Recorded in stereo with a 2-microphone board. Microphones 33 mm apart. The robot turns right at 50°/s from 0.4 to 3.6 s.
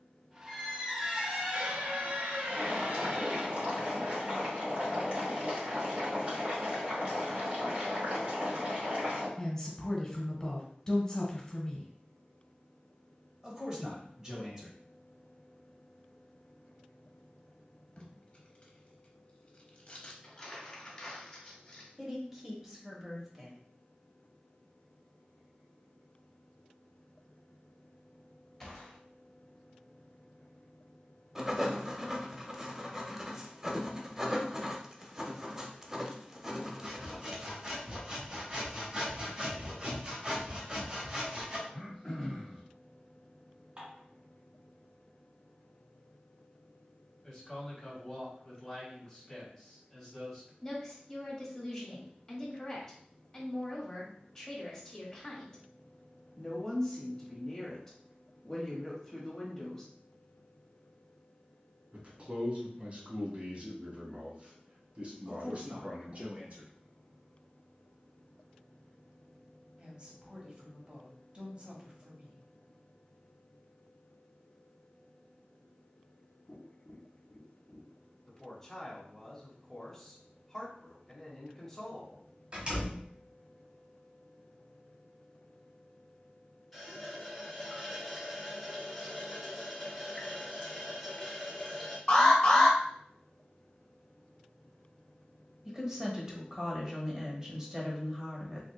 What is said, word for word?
I am supported from above. Don't suffer for me. Of course not, Joe answered. Kitty keeps her birthday. Raskolnikov walked with lagging steps, as though... Nooks, you are disillusioning, and incorrect, and moreover, traitorous to your kind. No one seemed to be near it. William looked through the windows. At the close of my school days at Rivermouth, this modest... Of course not, chronicle... Joe answered. I am supported from above. Don't suffer for me. The poor child was, of course, heartbroken and inconsolable. He consented to a cottage on the edge instead of in the heart of it.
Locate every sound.
0.5 s a squeak: 165° left, 0.9 m; by 3.5 s 45° right, 0.9 m
2.5 s boiling: 110° right, 2 m; by 9.3 s 50° right, 2 m
9.4 s a woman speaking: 20° left (ahead or behind), 1.4 m
13.4 s a man speaking: 15° right (ahead or behind), 1.2 m
18.0 s tape being pulled: 30° left (ahead or behind), 0.7 m
20.2 s crumpling: 25° left (ahead or behind), 1.4 m
22.0 s a woman speaking: 5° right (ahead or behind), 1.3 m
28.6 s a gunshot: 10° left (ahead or behind), 1.4 m
31.4 s writing: 15° right (ahead or behind), 0.6 m
36.8 s sawing: 25° right (ahead or behind), 1.1 m
41.7 s throat clearing: 10° left (ahead or behind), 1.9 m
43.8 s dishes clattering: 35° right (ahead or behind), 1.6 m
47.2 s a man speaking: 10° left (ahead or behind), 1.9 m
50.6 s a woman speaking: 15° left (ahead or behind), 1.5 m
56.4 s a woman speaking: 15° left (ahead or behind), 1.1 m
61.9 s a man speaking: 35° right (ahead or behind), 1.7 m
65.2 s a man speaking: 45° right (ahead or behind), 1.8 m
69.8 s a woman speaking: 30° right (ahead or behind), 1.3 m
76.5 s tapping: 40° left (ahead or behind), 1.6 m
78.3 s a man speaking: 15° left (ahead or behind), 1.3 m
82.5 s a door slam: 35° right (ahead or behind), 1.2 m
86.7 s a running tap: centre (ahead or behind), 1.4 m
92.1 s an alarm: 30° left (ahead or behind), 1.4 m
95.7 s a woman speaking: 15° right (ahead or behind), 1.0 m